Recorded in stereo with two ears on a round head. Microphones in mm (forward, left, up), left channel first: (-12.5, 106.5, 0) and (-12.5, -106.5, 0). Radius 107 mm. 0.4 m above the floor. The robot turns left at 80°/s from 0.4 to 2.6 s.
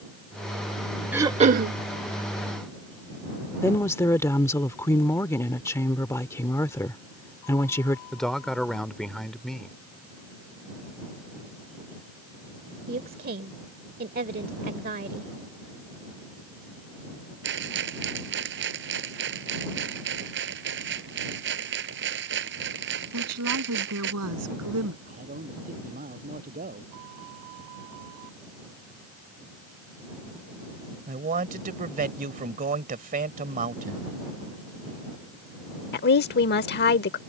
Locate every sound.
1.1 s throat clearing: 10° right; by 1.7 s 60° right
3.6 s a woman speaking: 10° left (ahead or behind)
8.1 s a man speaking: centre (ahead or behind)
12.9 s a woman speaking: 40° right (ahead or behind)
17.4 s a rattle: 50° right (ahead or behind)
23.1 s a woman speaking: 70° right (ahead or behind)
25.0 s a man speaking: 35° right (ahead or behind)
31.1 s a man speaking: 35° right (ahead or behind)
35.9 s a woman speaking: 45° left (ahead or behind)